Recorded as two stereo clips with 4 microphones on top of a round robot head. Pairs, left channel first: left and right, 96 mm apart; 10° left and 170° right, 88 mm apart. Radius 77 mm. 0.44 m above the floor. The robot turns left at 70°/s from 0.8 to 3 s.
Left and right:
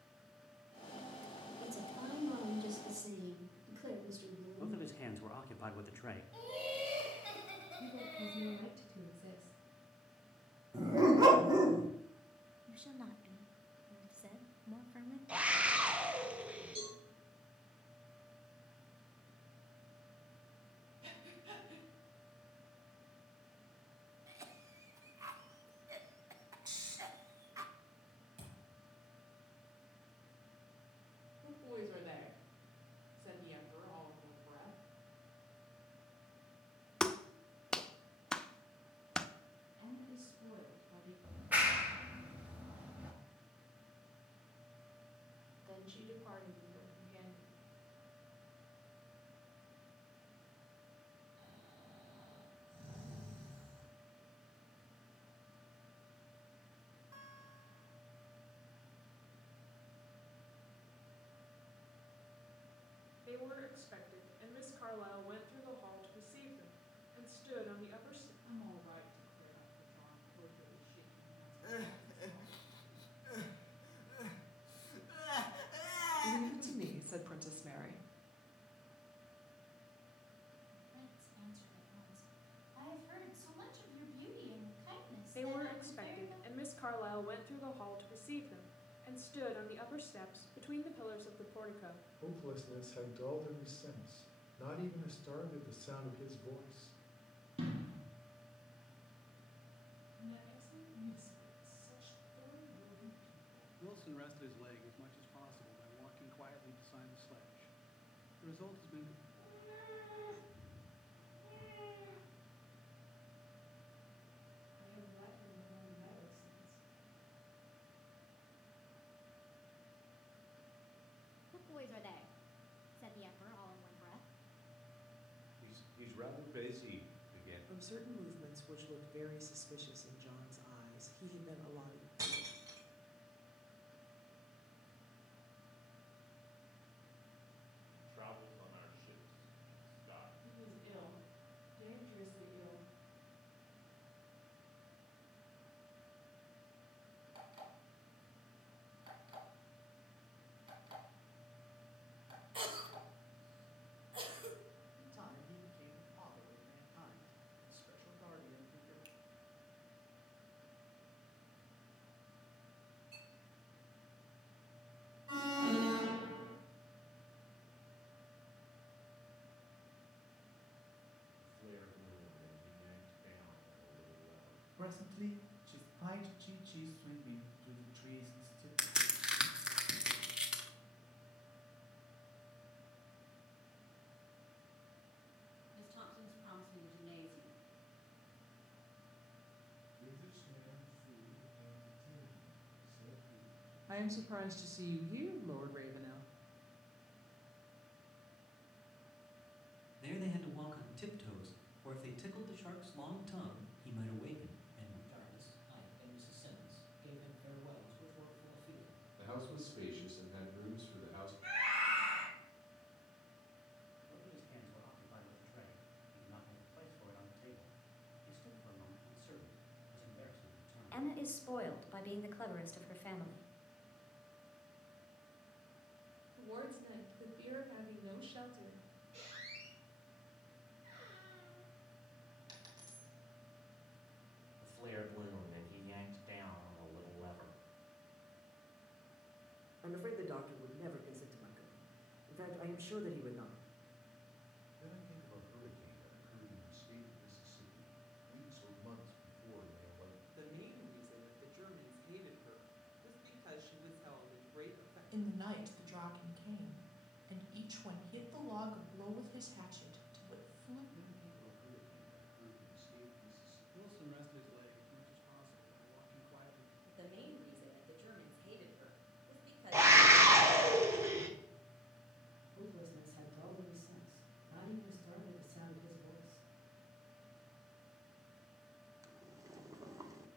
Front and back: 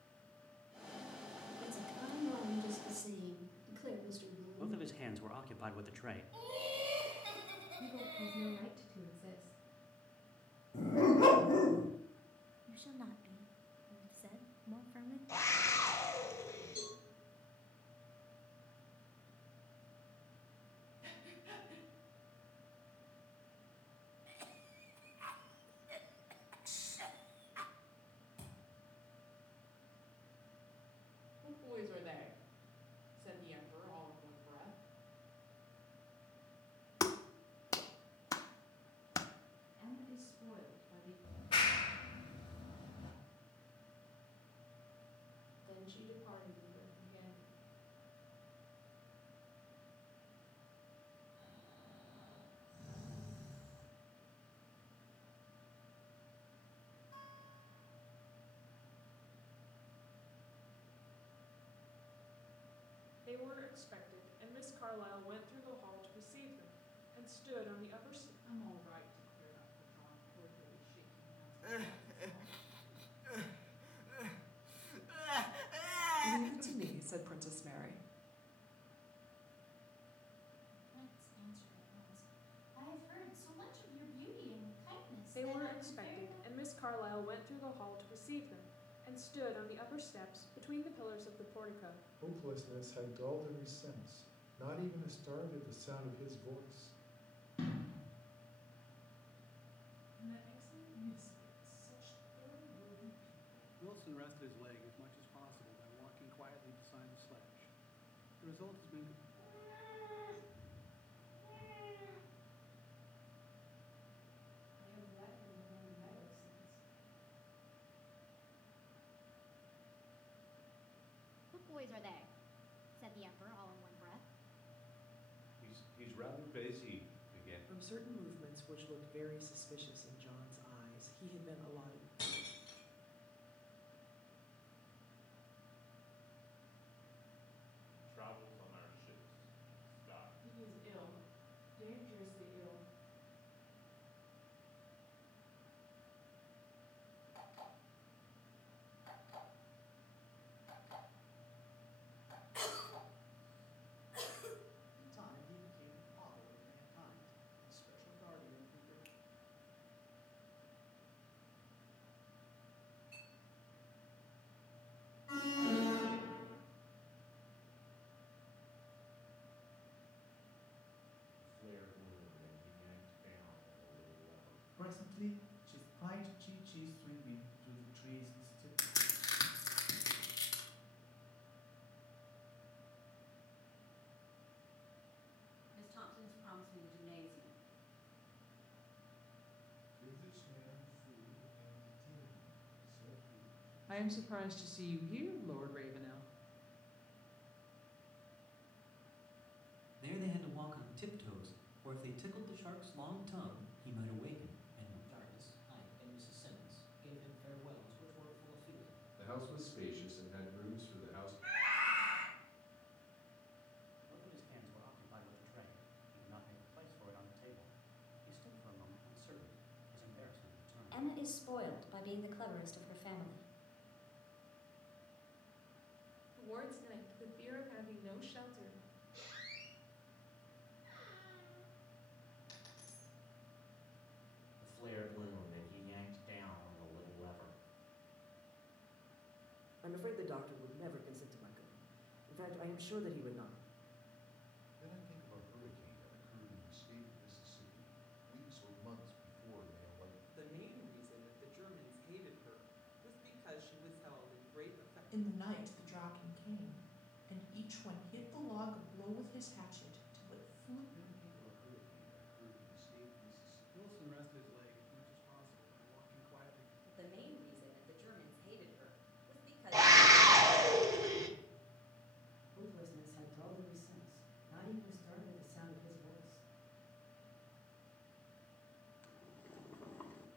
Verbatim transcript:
It's a con room just the same. Declared Mister Bloom. Both of his hands were occupied with the tray. Evil has no right to exist. You shall not be, Ruth said, more firmly. What boys are there? Said the Emperor, all in one breath. Only spoiled by the Then she departed with her companion. They were expected, and Miss Carlyle went through the hall to receive them, and stood on the upper step. I'm all right to clear up the farm, cordially shaking hands. Leave it to me, said Princess Mary. Let's answer at once. I've heard so much of your beauty and kindness. They were expected, and Miss Carlyle went through the hall to receive them, and stood on the upper steps between the pillars of the portico. Hopelessness had dulled every sense. Not even a start at the sound of his voice. And that excellent music, such thoroughly people. Wilson rested his leg as much as possible by walking quietly beside the sledge. The result has been boys are there? Said the Emperor, all in one breath. He's, he's rather busy again. From certain movements which looked very suspicious in John's eyes, he had been allotted. Travels on our ships. Stop. He was ill. Dangerously ill. Presently, she spied Chi-Chi swimming through the trees and stood. Miss Thompson's promised me the gymnasium. I am surprised to see you here, Lord Ravenel. There they had to walk on tiptoes, for if they tickled the shark's long tongue, he might awaken. Jarvis, Hyde, and Missus Simmons gave him farewells which were full of feeling. The house was spacious and had rooms for the house. Both of his hands were occupied with the tray. He did not have a place for it on the table. He stood for a moment uncertain, his embarrassment returned. Emma is spoiled by being the cleverest of her family. Towards night, the fear of having no shelter. Flared loom, and he yanked down on a little lever. I'm afraid the doctor would never consent to my going. In fact, I am sure that he would not. Then I think of a hurricane that occurred in the state of Mississippi weeks or months before they awoke. The main reason that the Germans hated her was because she was held in great affection. In the night, the Draken came, and each one hit the log a blow with his hatchet till it flew. Then I think of a hurricane that occurred in the state of Mississippi. Wilson rested his leg as much as possible by walking quietly. The main reason that the Germans hated her was because hopelessness had dulled every sense. Not even started at the sound of his voice.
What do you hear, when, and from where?
1.6 s a woman speaking: 40° right, 2 m; by 4.8 s 135° right, 2 m
4.6 s a man speaking: 85° left, 0.9 m
6.3 s laughter: 165° right, 1.8 m
7.8 s a woman speaking: 85° right, 3.5 m
10.7 s a dog barking: 40° right, 1.7 m
12.7 s a woman speaking: 145° right, 0.8 m
15.3 s a scream: 20° right, 1.0 m
16.8 s a cowbell: 90° right, 5 m
21.0 s breathing: 100° right, 2.5 m
24.3 s a cough: 125° right, 1.1 m
26.7 s snoring: 50° right, 2 m
28.4 s a thud: 80° right, 4 m
31.4 s a woman speaking: 130° right, 2.5 m
37.0 s a clap: 10° left, 0.6 m
39.8 s a woman speaking: 85° right, 4 m
41.2 s a clap: 15° right, 1.8 m
45.6 s a woman speaking: 10° right, 2.5 m
51.4 s snoring: 80° right, 3.5 m
57.1 s a guitar: 30° right, 2 m
63.3 s a woman speaking: 145° right, 1.4 m
68.4 s a woman speaking: 90° right, 4.5 m
71.6 s crying: 120° left, 0.9 m
76.2 s a woman speaking: 150° right, 1.2 m
80.7 s a woman speaking: 40° right, 3 m
85.3 s a woman speaking: 35° left, 1.0 m
92.2 s a man speaking: 170° left, 2.0 m
97.6 s an explosion: 75° right, 3.5 m
100.2 s a woman speaking: 65° right, 4.5 m
103.8 s a man speaking: 35° left, 0.9 m
109.2 s a cat meowing: 95° right, 6 m
114.8 s a woman speaking: 95° right, 3 m
121.5 s a woman speaking: 130° left, 0.7 m
125.6 s a man speaking: 60° right, 1.7 m
127.7 s a woman speaking: 110° right, 1.3 m
132.2 s breaking glass: 35° right, 1.4 m
137.9 s a man speaking: 55° right, 2.5 m
140.4 s a woman speaking: 85° right, 5 m
147.3 s an alarm clock: 60° right, 3.5 m
152.5 s a cough: 70° right, 2 m
155.0 s a man speaking: 25° right, 2 m
159.1 s a finger snap: 75° right, 1.1 m
163.1 s a clink: 100° right, 4 m
165.3 s an alarm: 50° right, 3 m
171.4 s a man speaking: 135° right, 2 m
174.8 s a man speaking: 50° right, 1.9 m
178.8 s a crack: 10° right, 1.3 m
185.7 s a woman speaking: 80° right, 5.5 m
189.9 s a man speaking: 105° right, 5 m
193.9 s a woman speaking: 95° right, 0.8 m
200.0 s a man speaking: straight behind, 2.0 m
205.1 s a man speaking: 115° right, 4 m
209.2 s a man speaking: 75° right, 3 m
211.4 s a scream: 85° right, 5.5 m
214.1 s a man speaking: 150° left, 1.6 m
220.9 s a woman speaking: 20° left, 1.5 m
226.4 s a woman speaking: 80° right, 1.9 m
229.1 s a squeak: 115° right, 2.5 m
232.5 s a dropped coin: 45° right, 3 m
234.6 s a man speaking: 35° right, 2.5 m
239.8 s a man speaking: 145° right, 1.3 m
244.8 s a man speaking: 145° right, 2 m
250.2 s a woman speaking: 120° right, 1.7 m
255.1 s a woman speaking: 45° right, 2 m
260.9 s a man speaking: 80° right, 4.5 m
263.7 s a man speaking: 105° right, 1.6 m
266.9 s a woman speaking: 115° right, 2 m
269.7 s a scream: 140° right, 1.2 m
272.6 s a man speaking: 75° right, 4.5 m
279.0 s boiling: 55° right, 0.9 m